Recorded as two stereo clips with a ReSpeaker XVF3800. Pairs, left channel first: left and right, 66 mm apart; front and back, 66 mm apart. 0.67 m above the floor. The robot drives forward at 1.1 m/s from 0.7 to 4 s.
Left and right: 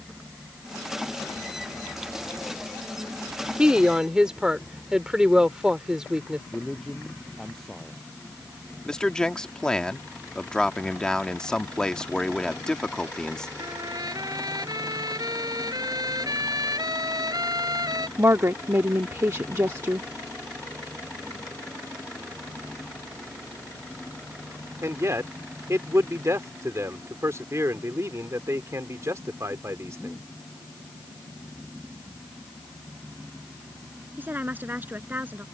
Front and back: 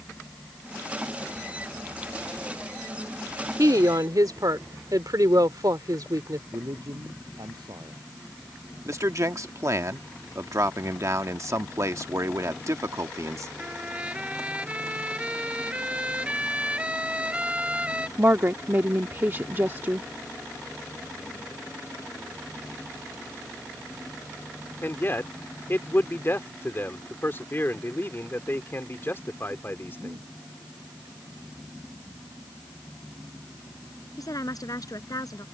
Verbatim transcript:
He, on his part, had pretty well fought his weakness. Religion and sorrow. Mister Jenks' plan of dropping him down in some place where he would have difficulty in... Margaret made an impatient gesture. And yet, it would be death to them to persevere in believing that they can be justified by these things. He said I must have asked you a thousand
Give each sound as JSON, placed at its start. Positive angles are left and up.
{"t": 3.6, "sound": "a woman speaking", "azimuth_deg": -165}
{"t": 6.5, "sound": "a man speaking", "azimuth_deg": 175}
{"t": 8.8, "sound": "a man speaking", "azimuth_deg": 165}
{"t": 13.6, "sound": "a trumpet", "azimuth_deg": -110}
{"t": 18.2, "sound": "a woman speaking", "azimuth_deg": -130}
{"t": 24.8, "sound": "a man speaking", "azimuth_deg": -55}
{"t": 30.0, "sound": "breathing", "azimuth_deg": 170}
{"t": 34.2, "sound": "a woman speaking", "azimuth_deg": -30}